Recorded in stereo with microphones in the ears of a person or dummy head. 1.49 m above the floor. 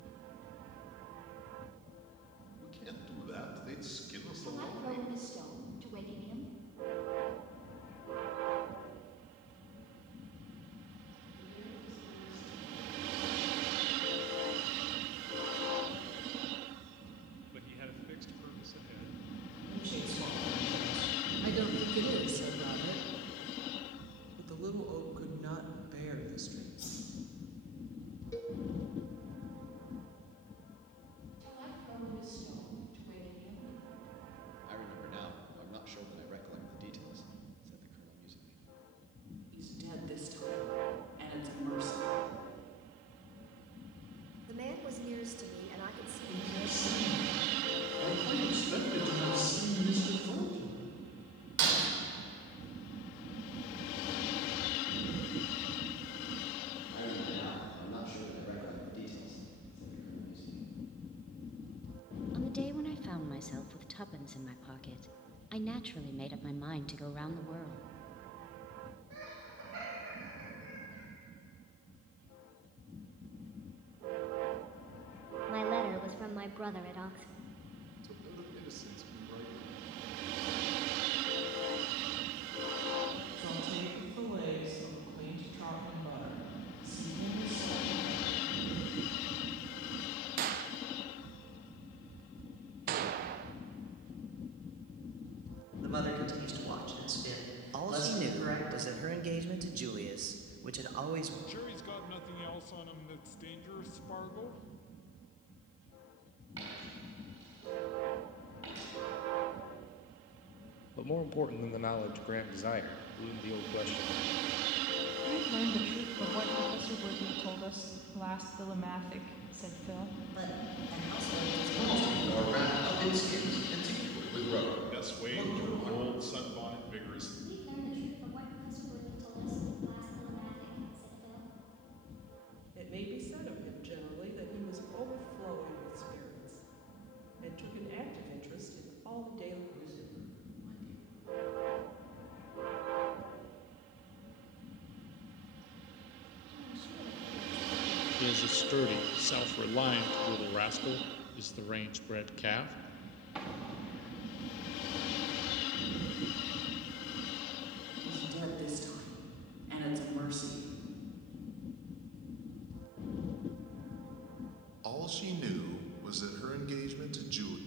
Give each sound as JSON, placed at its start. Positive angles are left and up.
{"t": 2.6, "sound": "a man speaking", "side_deg": 0, "distance_m": 2.5}
{"t": 4.4, "sound": "a woman speaking", "side_deg": -40, "distance_m": 3.0}
{"t": 11.4, "sound": "a woman speaking", "side_deg": 65, "distance_m": 3.5}
{"t": 17.5, "sound": "a man speaking", "side_deg": -55, "distance_m": 1.2}
{"t": 19.7, "sound": "a man speaking", "side_deg": -40, "distance_m": 5.5}
{"t": 21.4, "sound": "a woman speaking", "side_deg": -80, "distance_m": 1.4}
{"t": 24.4, "sound": "a woman speaking", "side_deg": -75, "distance_m": 1.4}
{"t": 26.8, "sound": "a whoosh", "side_deg": 55, "distance_m": 7.0}
{"t": 28.3, "sound": "a cowbell", "side_deg": 15, "distance_m": 0.8}
{"t": 31.4, "sound": "a woman speaking", "side_deg": -60, "distance_m": 7.0}
{"t": 34.7, "sound": "a man speaking", "side_deg": -35, "distance_m": 1.6}
{"t": 39.5, "sound": "a woman speaking", "side_deg": -65, "distance_m": 3.5}
{"t": 44.5, "sound": "a woman speaking", "side_deg": -45, "distance_m": 1.2}
{"t": 46.3, "sound": "a woman speaking", "side_deg": -10, "distance_m": 3.5}
{"t": 51.6, "sound": "breaking glass", "side_deg": -70, "distance_m": 3.0}
{"t": 56.9, "sound": "a man speaking", "side_deg": 60, "distance_m": 2.5}
{"t": 62.3, "sound": "a woman speaking", "side_deg": 10, "distance_m": 0.5}
{"t": 69.1, "sound": "laughter", "side_deg": -80, "distance_m": 4.0}
{"t": 75.5, "sound": "a woman speaking", "side_deg": -5, "distance_m": 0.5}
{"t": 78.0, "sound": "a man speaking", "side_deg": -80, "distance_m": 2.0}
{"t": 83.4, "sound": "a woman speaking", "side_deg": -80, "distance_m": 2.0}
{"t": 90.4, "sound": "a gunshot", "side_deg": -50, "distance_m": 0.5}
{"t": 95.8, "sound": "a man speaking", "side_deg": -85, "distance_m": 3.5}
{"t": 97.7, "sound": "a man speaking", "side_deg": -50, "distance_m": 0.9}
{"t": 101.5, "sound": "a man speaking", "side_deg": 40, "distance_m": 0.6}
{"t": 106.6, "sound": "a dropped coin", "side_deg": -35, "distance_m": 5.0}
{"t": 111.0, "sound": "a man speaking", "side_deg": 40, "distance_m": 0.5}
{"t": 115.2, "sound": "a woman speaking", "side_deg": -5, "distance_m": 1.1}
{"t": 120.3, "sound": "a woman speaking", "side_deg": -65, "distance_m": 4.5}
{"t": 121.8, "sound": "a man speaking", "side_deg": 5, "distance_m": 6.0}
{"t": 124.9, "sound": "a man speaking", "side_deg": 0, "distance_m": 2.0}
{"t": 127.4, "sound": "a woman speaking", "side_deg": -20, "distance_m": 4.0}
{"t": 132.8, "sound": "a woman speaking", "side_deg": -40, "distance_m": 1.8}
{"t": 139.7, "sound": "a man speaking", "side_deg": -70, "distance_m": 6.0}
{"t": 146.5, "sound": "a woman speaking", "side_deg": -35, "distance_m": 2.5}
{"t": 148.2, "sound": "a man speaking", "side_deg": 40, "distance_m": 0.5}
{"t": 153.3, "sound": "an explosion", "side_deg": -5, "distance_m": 1.6}
{"t": 158.0, "sound": "a woman speaking", "side_deg": -75, "distance_m": 3.5}
{"t": 164.8, "sound": "a man speaking", "side_deg": -75, "distance_m": 1.3}